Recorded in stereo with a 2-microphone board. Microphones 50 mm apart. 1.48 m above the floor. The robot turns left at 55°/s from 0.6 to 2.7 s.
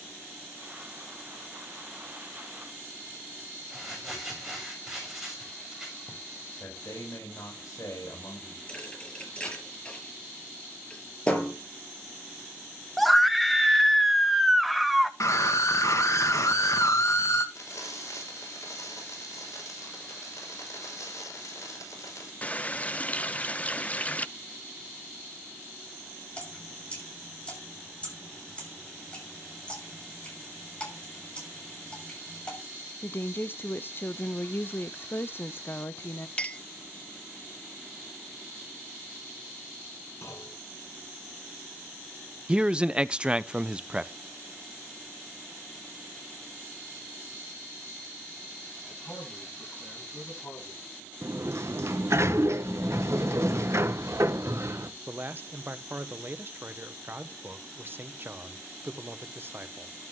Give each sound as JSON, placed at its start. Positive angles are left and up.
{"t": 3.7, "sound": "crumpling", "side_deg": -10, "distance_m": 7.5}
{"t": 6.6, "sound": "a man speaking", "side_deg": 80, "distance_m": 5.0}
{"t": 8.7, "sound": "a thud", "side_deg": 20, "distance_m": 6.0}
{"t": 13.0, "sound": "a scream", "side_deg": 0, "distance_m": 1.4}
{"t": 15.2, "sound": "a scream", "side_deg": 85, "distance_m": 1.8}
{"t": 17.6, "sound": "frying", "side_deg": 75, "distance_m": 5.5}
{"t": 22.4, "sound": "a running tap", "side_deg": 25, "distance_m": 0.6}
{"t": 26.4, "sound": "dripping", "side_deg": 20, "distance_m": 7.0}
{"t": 33.0, "sound": "a woman speaking", "side_deg": 40, "distance_m": 0.5}
{"t": 36.4, "sound": "a clink", "side_deg": 25, "distance_m": 1.3}
{"t": 40.2, "sound": "a clunk", "side_deg": 55, "distance_m": 5.5}
{"t": 42.5, "sound": "a man speaking", "side_deg": -20, "distance_m": 0.6}
{"t": 48.9, "sound": "a man speaking", "side_deg": 40, "distance_m": 9.5}
{"t": 51.2, "sound": "a sliding door", "side_deg": -60, "distance_m": 0.8}
{"t": 55.1, "sound": "a man speaking", "side_deg": -40, "distance_m": 1.2}